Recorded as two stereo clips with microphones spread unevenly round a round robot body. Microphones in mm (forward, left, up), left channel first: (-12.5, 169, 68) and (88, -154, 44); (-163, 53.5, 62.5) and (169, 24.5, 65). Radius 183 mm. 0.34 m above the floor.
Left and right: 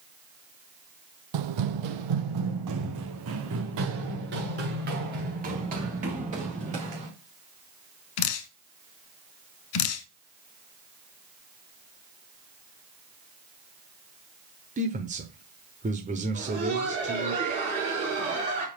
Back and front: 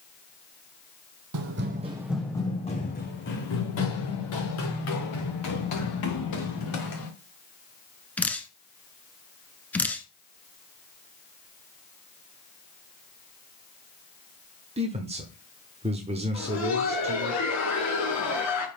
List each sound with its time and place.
1.3 s running footsteps: 50° right, 0.8 m; by 7.1 s 145° right, 4 m
8.2 s dripping: 90° left, 0.7 m
14.8 s a man speaking: 55° right, 1.1 m
16.3 s laughter: 145° right, 4 m